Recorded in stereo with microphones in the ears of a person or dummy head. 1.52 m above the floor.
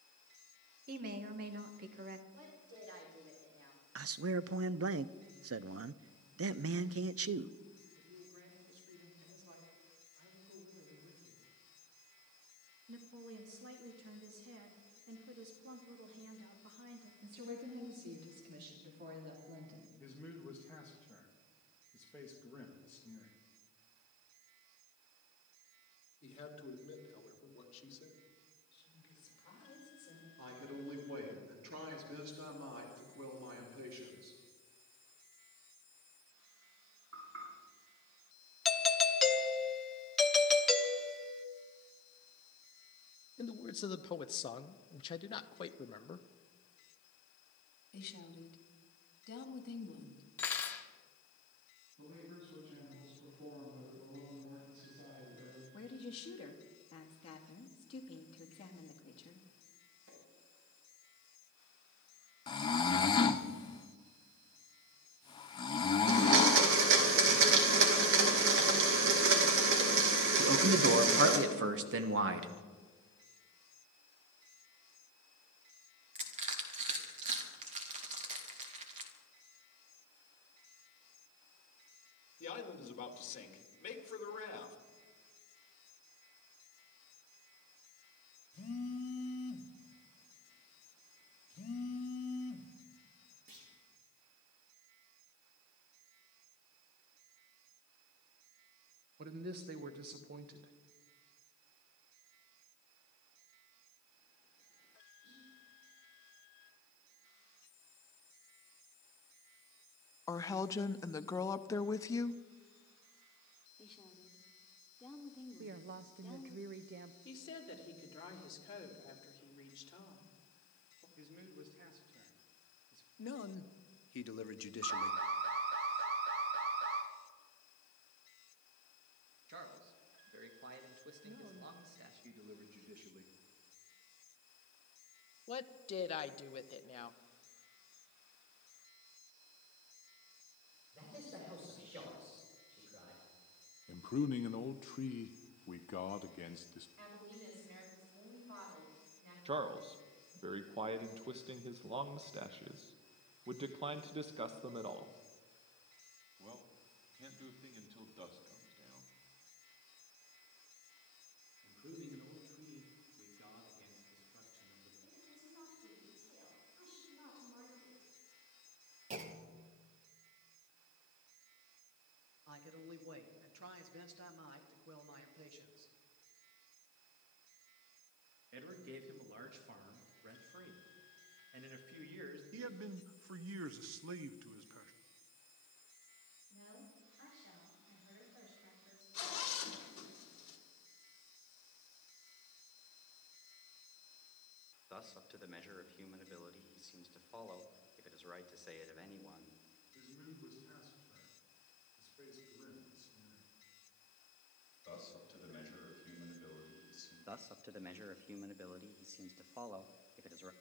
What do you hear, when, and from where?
0.9 s a woman speaking: 55° right (ahead or behind), 1.5 m
2.3 s a woman speaking: 80° right, 4.5 m
4.0 s a man speaking: 65° right (ahead or behind), 0.5 m
8.0 s a man speaking: 70° right (ahead or behind), 4 m
12.9 s a woman speaking: 80° right, 2.5 m
17.2 s a woman speaking: 55° right (ahead or behind), 2.5 m
20.0 s a man speaking: 15° left (ahead or behind), 1.8 m
26.2 s a man speaking: 40° left (ahead or behind), 3.5 m
28.7 s a woman speaking: 30° left (ahead or behind), 7 m
30.4 s a man speaking: 85° right, 4 m
37.1 s knocking: 80° right, 9 m
38.6 s a doorbell: 10° left (ahead or behind), 1.3 m
43.4 s a man speaking: 30° left (ahead or behind), 0.6 m
47.9 s a woman speaking: 60° left (ahead or behind), 2 m
50.4 s cutlery clinking: 10° left (ahead or behind), 1.7 m
52.0 s a man speaking: 85° right, 9.5 m
55.7 s a woman speaking: 35° left (ahead or behind), 2.0 m
60.1 s a pop: 85° right, 6.5 m
62.5 s snoring: 20° left (ahead or behind), 0.9 m
66.1 s a blender: 75° right (ahead or behind), 2 m
70.4 s a man speaking: 75° right (ahead or behind), 1.2 m
76.2 s crushing: 40° right (ahead or behind), 2 m
82.4 s a man speaking: 45° left (ahead or behind), 2.5 m
88.5 s a phone buzzing: 40° left (ahead or behind), 1.9 m
93.5 s a clunk: 50° right (ahead or behind), 2.5 m
99.2 s a man speaking: 60° right (ahead or behind), 1.1 m
105.2 s whispering: 70° right (ahead or behind), 7.5 m
110.3 s a woman speaking: 20° left (ahead or behind), 0.6 m
113.8 s a woman speaking: centre (ahead or behind), 1.1 m
115.6 s a woman speaking: 60° right (ahead or behind), 0.6 m
117.2 s a woman speaking: 30° left (ahead or behind), 4 m
121.2 s a man speaking: 55° right (ahead or behind), 2 m
123.2 s a man speaking: 80° left, 0.9 m
124.8 s an alarm: 65° right (ahead or behind), 1.6 m
129.5 s a man speaking: 65° right (ahead or behind), 1.9 m
131.2 s a man speaking: 55° right (ahead or behind), 1.8 m
135.5 s a woman speaking: 35° left (ahead or behind), 0.8 m
140.9 s a man speaking: 45° right (ahead or behind), 5.5 m
143.9 s a man speaking: 40° left (ahead or behind), 0.6 m
147.0 s a woman speaking: 75° right (ahead or behind), 7.5 m
149.4 s a man speaking: 30° right (ahead or behind), 0.7 m
156.4 s a man speaking: 30° right (ahead or behind), 1.6 m
161.6 s a man speaking: 80° right, 2.5 m
165.0 s a woman speaking: 65° right (ahead or behind), 8 m
169.1 s a clunk: 35° right (ahead or behind), 1.6 m
172.5 s a man speaking: 80° right, 1.8 m
178.5 s a man speaking: 60° right (ahead or behind), 2.5 m
182.5 s a man speaking: 85° right, 0.8 m
186.5 s a woman speaking: 70° right (ahead or behind), 9.5 m
189.1 s a zipper: 35° left (ahead or behind), 4.5 m
194.9 s a man speaking: 5° right (ahead or behind), 1.3 m
199.9 s a man speaking: 20° left (ahead or behind), 5.5 m
204.8 s a man speaking: 30° left (ahead or behind), 9 m
207.3 s a man speaking: 10° right (ahead or behind), 0.8 m